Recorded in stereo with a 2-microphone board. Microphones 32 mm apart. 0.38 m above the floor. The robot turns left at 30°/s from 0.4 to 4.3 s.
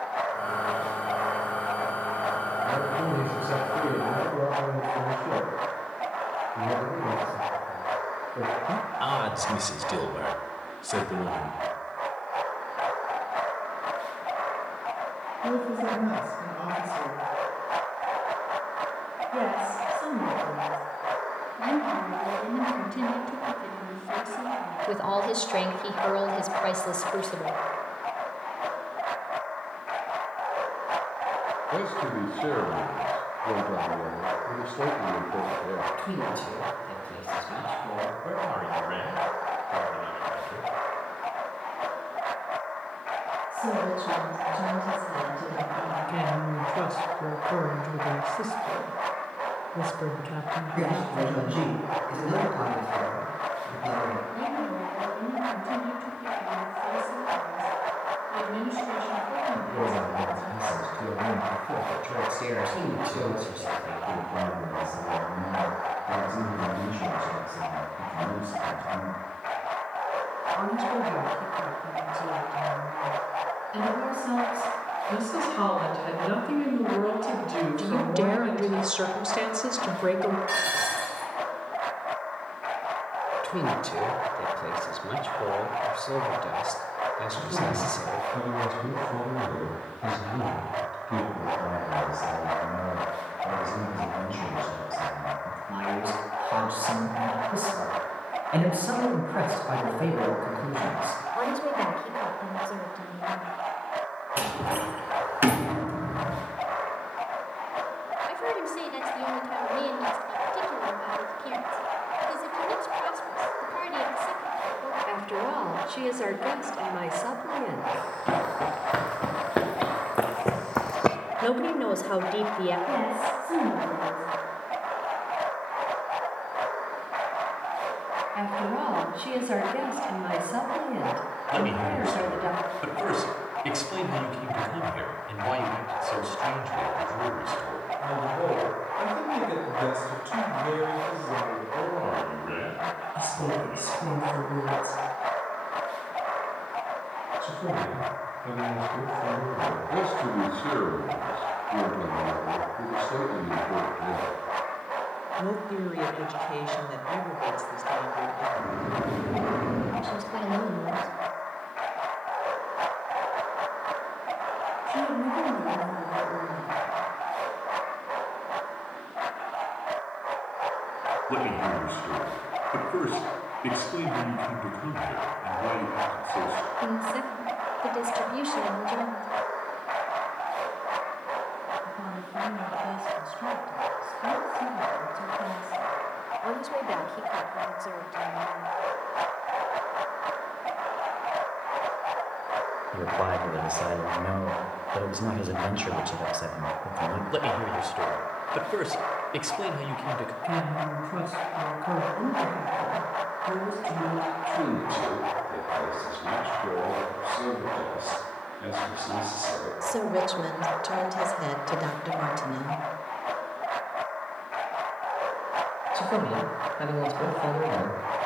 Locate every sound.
2.6 s a man speaking: 75° right, 4 m; by 5.5 s 120° right, 4 m
6.5 s a man speaking: 45° right (ahead or behind), 4.5 m
8.7 s a man speaking: centre (ahead or behind), 1.3 m
15.4 s a woman speaking: 60° right (ahead or behind), 5.5 m
19.3 s a woman speaking: 40° right (ahead or behind), 1.8 m
21.6 s a woman speaking: 20° left (ahead or behind), 2.5 m
24.9 s a woman speaking: 25° left (ahead or behind), 1.1 m
31.7 s a man speaking: 35° left (ahead or behind), 1.2 m
36.0 s a man speaking: 40° left (ahead or behind), 3.5 m
38.2 s a man speaking: 50° right (ahead or behind), 1.8 m
43.5 s a woman speaking: 50° right (ahead or behind), 5.5 m
46.1 s a woman speaking: 20° left (ahead or behind), 1.0 m
50.8 s a man speaking: 35° right (ahead or behind), 3.5 m
54.3 s a woman speaking: 80° right, 8 m
59.5 s a man speaking: 35° right (ahead or behind), 4.5 m
62.6 s a man speaking: 45° right (ahead or behind), 6 m
64.1 s a man speaking: 65° right (ahead or behind), 3.5 m
70.5 s a woman speaking: 25° right (ahead or behind), 3 m
73.7 s a woman speaking: 40° right (ahead or behind), 4.5 m
75.1 s a woman speaking: 10° left (ahead or behind), 4.5 m
77.8 s a woman speaking: 25° right (ahead or behind), 1.1 m
80.5 s dishes clattering: 85° right, 6.5 m
83.4 s a man speaking: 25° left (ahead or behind), 0.9 m
87.3 s a man speaking: 20° right (ahead or behind), 5 m
91.3 s a man speaking: 20° left (ahead or behind), 6 m
95.7 s a man speaking: 55° right (ahead or behind), 2.5 m
101.3 s a woman speaking: 35° left (ahead or behind), 1.4 m
104.4 s a door slam: 80° right, 2.5 m
108.3 s a woman speaking: 25° left (ahead or behind), 1.2 m
115.1 s a woman speaking: 25° right (ahead or behind), 1.4 m
117.9 s running footsteps: 5° left (ahead or behind), 3.5 m; by 121.2 s 25° left (ahead or behind), 0.7 m
121.4 s a woman speaking: 30° left (ahead or behind), 1.0 m
122.9 s a woman speaking: 45° right (ahead or behind), 3 m
128.3 s a woman speaking: 45° right (ahead or behind), 1.9 m
131.5 s a man speaking: 15° right (ahead or behind), 2 m
138.0 s a man speaking: 75° right (ahead or behind), 5 m
141.7 s a man speaking: 15° right (ahead or behind), 3 m
143.2 s a woman speaking: 60° left (ahead or behind), 3.5 m
147.4 s a man speaking: 75° right (ahead or behind), 5.5 m
149.9 s a man speaking: 35° left (ahead or behind), 3.5 m
155.4 s a woman speaking: 25° left (ahead or behind), 1.3 m
158.6 s a sliding door: 20° left (ahead or behind), 3.5 m
160.0 s a woman speaking: 15° right (ahead or behind), 1.3 m
164.9 s a woman speaking: 75° right (ahead or behind), 7.5 m
171.3 s a man speaking: 60° left (ahead or behind), 3 m
176.8 s a woman speaking: 35° right (ahead or behind), 1.1 m
181.8 s a woman speaking: 30° right (ahead or behind), 1.8 m
186.4 s a woman speaking: 10° right (ahead or behind), 0.9 m
192.9 s a man speaking: 40° right (ahead or behind), 1.0 m
197.3 s a man speaking: 20° right (ahead or behind), 1.0 m
200.4 s a woman speaking: 65° right (ahead or behind), 3.5 m
202.2 s a woman speaking: 70° right (ahead or behind), 2.5 m
204.4 s a man speaking: 50° right (ahead or behind), 5.5 m
209.8 s a woman speaking: 15° right (ahead or behind), 0.9 m
215.9 s a man speaking: 30° left (ahead or behind), 1.3 m